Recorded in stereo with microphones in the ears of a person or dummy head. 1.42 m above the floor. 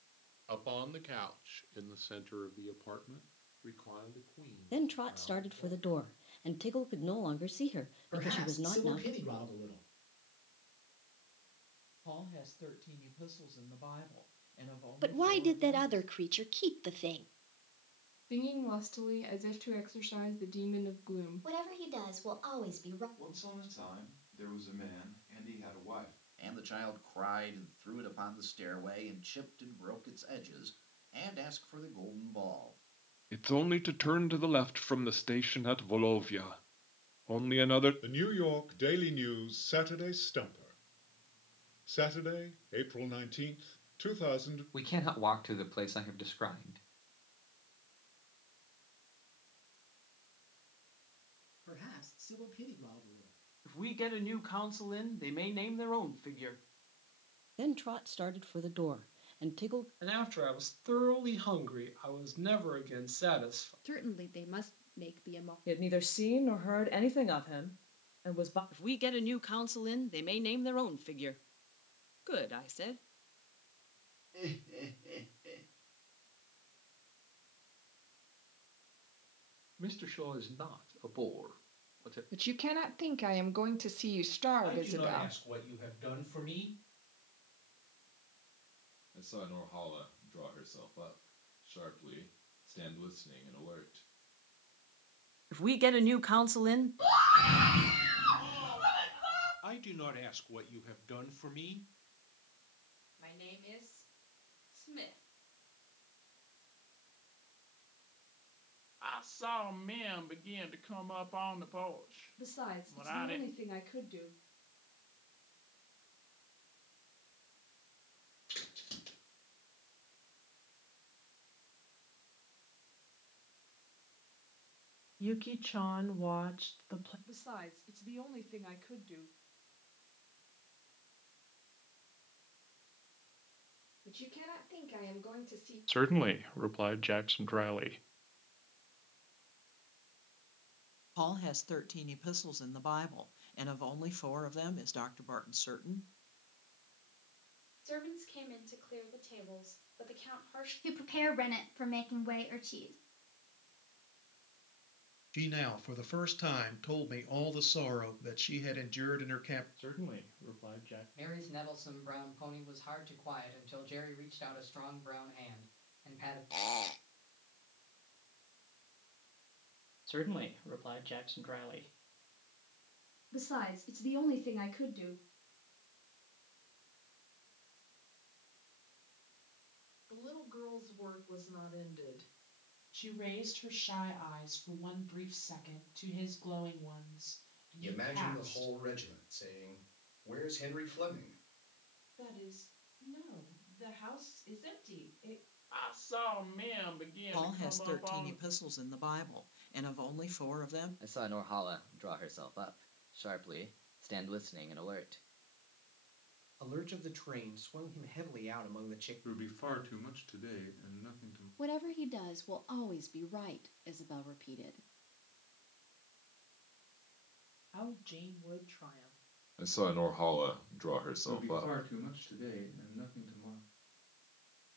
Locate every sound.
0.5 s a man speaking: 55° right (ahead or behind), 1.3 m; by 5.7 s 80° left, 2 m
4.7 s a woman speaking: 30° left (ahead or behind), 0.7 m
8.1 s a man speaking: 80° left, 5 m
12.1 s a woman speaking: 60° left (ahead or behind), 1.4 m
15.0 s a woman speaking: 35° right (ahead or behind), 0.7 m
18.3 s a woman speaking: 50° left (ahead or behind), 1.2 m
21.4 s a woman speaking: 35° right (ahead or behind), 2.0 m
23.2 s a man speaking: 55° left (ahead or behind), 5.5 m
26.4 s a man speaking: 75° right (ahead or behind), 1.2 m
33.3 s a man speaking: 10° left (ahead or behind), 0.6 m
38.0 s a man speaking: 35° left (ahead or behind), 0.9 m
44.7 s a man speaking: 20° left (ahead or behind), 1.0 m
51.7 s a man speaking: 75° left (ahead or behind), 2.5 m
53.6 s a woman speaking: 20° left (ahead or behind), 1.1 m
57.6 s a woman speaking: 35° right (ahead or behind), 0.5 m
60.0 s a man speaking: 65° right (ahead or behind), 1.3 m
63.9 s a woman speaking: 45° left (ahead or behind), 0.5 m
65.7 s a woman speaking: 50° left (ahead or behind), 0.7 m
68.7 s a woman speaking: 40° left (ahead or behind), 0.5 m
74.3 s laughter: 10° right (ahead or behind), 2.5 m
79.8 s a man speaking: 25° right (ahead or behind), 1.1 m
82.3 s a woman speaking: 45° right (ahead or behind), 0.7 m
84.6 s a man speaking: 50° left (ahead or behind), 5.5 m
89.1 s a man speaking: 35° left (ahead or behind), 1.7 m
95.5 s a woman speaking: 60° right (ahead or behind), 0.6 m
97.0 s a scream: 85° left, 5 m
99.6 s a man speaking: 70° left (ahead or behind), 1.1 m
103.2 s a woman speaking: 50° left (ahead or behind), 5 m
109.0 s a woman speaking: 5° right (ahead or behind), 1.3 m
112.4 s a woman speaking: 45° left (ahead or behind), 2.5 m
118.5 s a crack: 55° left (ahead or behind), 5.5 m
125.2 s a woman speaking: 10° left (ahead or behind), 1.0 m
127.3 s a woman speaking: centre (ahead or behind), 1.6 m
134.1 s a woman speaking: 45° left (ahead or behind), 4 m
135.9 s a man speaking: centre (ahead or behind), 0.5 m
141.2 s a woman speaking: 85° left, 0.6 m
147.8 s a woman speaking: 50° left (ahead or behind), 5 m
150.8 s a woman speaking: 50° left (ahead or behind), 1.8 m
155.3 s a man speaking: 50° left (ahead or behind), 1.2 m
159.8 s a man speaking: 50° left (ahead or behind), 1.2 m
161.2 s a man speaking: 45° left (ahead or behind), 5 m
166.5 s a squeak: 30° left (ahead or behind), 0.6 m
170.1 s a man speaking: 25° left (ahead or behind), 2 m
173.3 s a woman speaking: 65° left (ahead or behind), 2 m
180.1 s a woman speaking: 80° left, 4 m
182.9 s a woman speaking: 50° left (ahead or behind), 3.5 m
187.8 s a man speaking: 55° left (ahead or behind), 5.5 m
192.2 s a woman speaking: 60° left (ahead or behind), 5.5 m
195.7 s a woman speaking: 30° left (ahead or behind), 2 m
197.3 s a woman speaking: 75° left (ahead or behind), 0.8 m
201.0 s a man speaking: 25° right (ahead or behind), 0.8 m
206.6 s a man speaking: 45° right (ahead or behind), 1.5 m
209.2 s a man speaking: 80° left, 2 m
211.6 s a woman speaking: 40° left (ahead or behind), 0.6 m
217.7 s a woman speaking: 60° left (ahead or behind), 2.5 m
219.6 s a man speaking: 10° left (ahead or behind), 1.1 m
221.3 s a man speaking: 60° left (ahead or behind), 3 m